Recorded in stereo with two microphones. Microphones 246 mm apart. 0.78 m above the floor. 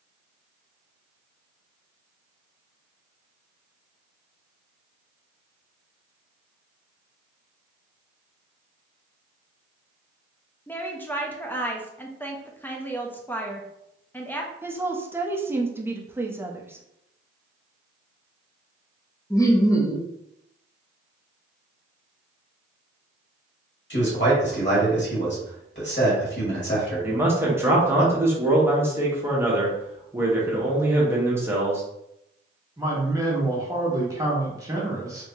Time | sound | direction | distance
10.7 | a woman speaking | 10° left (ahead or behind) | 0.6 m
14.6 | a woman speaking | 10° right (ahead or behind) | 0.5 m
19.3 | laughter | 15° left (ahead or behind) | 0.7 m
23.9 | a man speaking | 50° left (ahead or behind) | 1.9 m
27.0 | a man speaking | 10° right (ahead or behind) | 1.0 m
32.8 | a man speaking | 15° right (ahead or behind) | 1.3 m